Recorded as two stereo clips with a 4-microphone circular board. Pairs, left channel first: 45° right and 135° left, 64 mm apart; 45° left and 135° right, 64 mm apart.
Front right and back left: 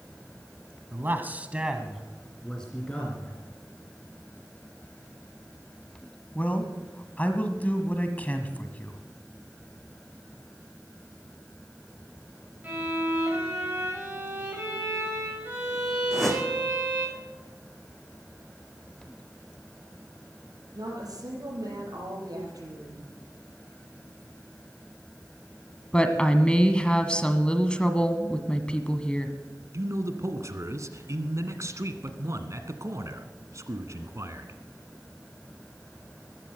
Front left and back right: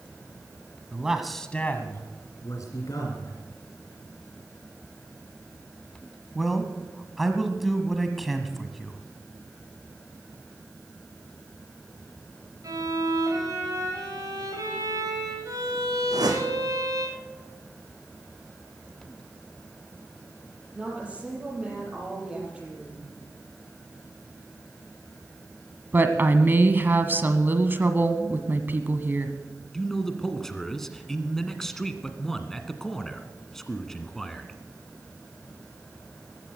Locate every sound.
0.9 s a man speaking: 165° left, 1.5 m; by 3.4 s 25° left, 3 m
6.3 s a man speaking: 45° right, 1.3 m
12.6 s a violin: 160° right, 8.5 m
16.1 s a whoosh: 130° right, 2.5 m
20.7 s a woman speaking: 155° left, 6 m
25.9 s a woman speaking: 110° right, 1.3 m
29.7 s a man speaking: 125° left, 1.5 m